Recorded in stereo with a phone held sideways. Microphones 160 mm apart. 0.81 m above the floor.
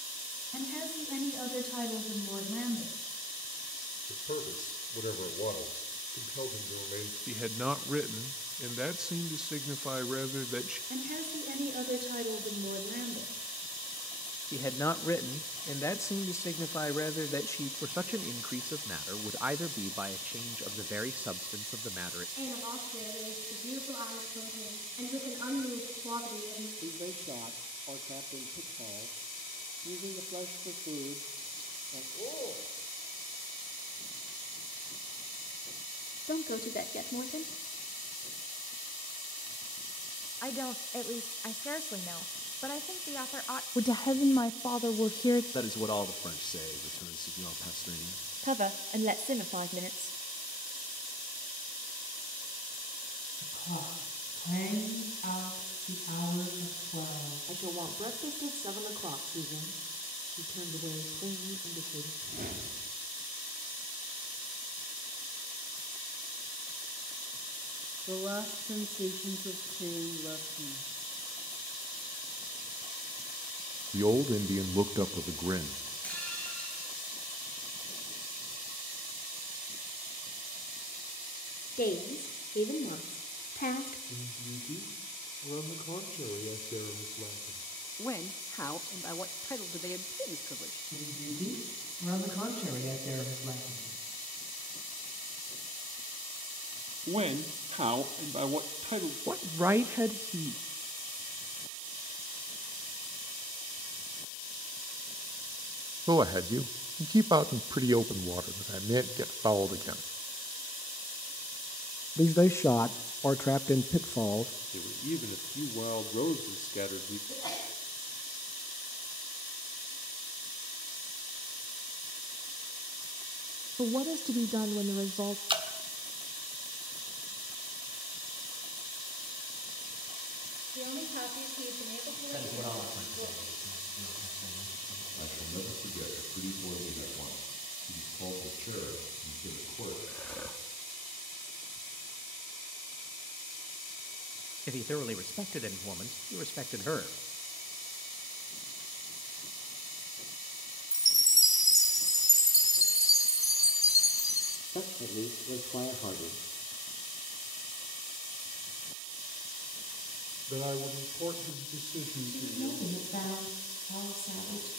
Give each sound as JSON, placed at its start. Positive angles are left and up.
{"t": 0.5, "sound": "a woman speaking", "side_deg": 0, "distance_m": 5.5}
{"t": 4.1, "sound": "a man speaking", "side_deg": 60, "distance_m": 3.0}
{"t": 7.3, "sound": "a man speaking", "side_deg": -5, "distance_m": 0.7}
{"t": 10.9, "sound": "a woman speaking", "side_deg": -80, "distance_m": 2.0}
{"t": 14.5, "sound": "a man speaking", "side_deg": 20, "distance_m": 0.8}
{"t": 17.8, "sound": "a man speaking", "side_deg": -10, "distance_m": 0.5}
{"t": 22.4, "sound": "a woman speaking", "side_deg": -20, "distance_m": 10.0}
{"t": 26.8, "sound": "a man speaking", "side_deg": -45, "distance_m": 1.8}
{"t": 32.1, "sound": "a man speaking", "side_deg": 45, "distance_m": 4.0}
{"t": 36.3, "sound": "a woman speaking", "side_deg": 75, "distance_m": 1.3}
{"t": 40.4, "sound": "a woman speaking", "side_deg": 15, "distance_m": 1.0}
{"t": 43.8, "sound": "a woman speaking", "side_deg": 30, "distance_m": 0.8}
{"t": 45.5, "sound": "a man speaking", "side_deg": 30, "distance_m": 1.0}
{"t": 48.4, "sound": "a woman speaking", "side_deg": -60, "distance_m": 1.0}
{"t": 53.4, "sound": "a woman speaking", "side_deg": 85, "distance_m": 6.5}
{"t": 57.5, "sound": "a woman speaking", "side_deg": -35, "distance_m": 1.9}
{"t": 62.2, "sound": "a whoosh", "side_deg": -70, "distance_m": 1.7}
{"t": 68.1, "sound": "a woman speaking", "side_deg": -15, "distance_m": 1.2}
{"t": 73.9, "sound": "a man speaking", "side_deg": -25, "distance_m": 0.8}
{"t": 76.0, "sound": "dishes clattering", "side_deg": 10, "distance_m": 8.0}
{"t": 81.8, "sound": "a woman speaking", "side_deg": 70, "distance_m": 2.0}
{"t": 84.1, "sound": "a man speaking", "side_deg": 40, "distance_m": 2.0}
{"t": 88.0, "sound": "a man speaking", "side_deg": 20, "distance_m": 0.9}
{"t": 90.9, "sound": "a man speaking", "side_deg": 5, "distance_m": 6.5}
{"t": 97.1, "sound": "a man speaking", "side_deg": -45, "distance_m": 1.2}
{"t": 99.3, "sound": "a woman speaking", "side_deg": -15, "distance_m": 0.9}
{"t": 106.1, "sound": "a man speaking", "side_deg": -25, "distance_m": 0.6}
{"t": 112.2, "sound": "a man speaking", "side_deg": 20, "distance_m": 0.5}
{"t": 114.7, "sound": "a man speaking", "side_deg": 55, "distance_m": 1.2}
{"t": 117.3, "sound": "a sneeze", "side_deg": 25, "distance_m": 6.5}
{"t": 123.8, "sound": "a woman speaking", "side_deg": -25, "distance_m": 0.6}
{"t": 125.5, "sound": "dripping", "side_deg": -35, "distance_m": 1.9}
{"t": 130.8, "sound": "a woman speaking", "side_deg": -75, "distance_m": 3.0}
{"t": 132.3, "sound": "a man speaking", "side_deg": -25, "distance_m": 6.0}
{"t": 135.2, "sound": "a man speaking", "side_deg": 50, "distance_m": 7.5}
{"t": 140.1, "sound": "breathing", "side_deg": 10, "distance_m": 1.5}
{"t": 144.7, "sound": "a man speaking", "side_deg": 10, "distance_m": 0.8}
{"t": 150.9, "sound": "a chime", "side_deg": 20, "distance_m": 0.8}
{"t": 154.7, "sound": "a man speaking", "side_deg": 45, "distance_m": 1.9}
{"t": 160.5, "sound": "a man speaking", "side_deg": -35, "distance_m": 3.5}
{"t": 162.3, "sound": "a woman speaking", "side_deg": 75, "distance_m": 6.5}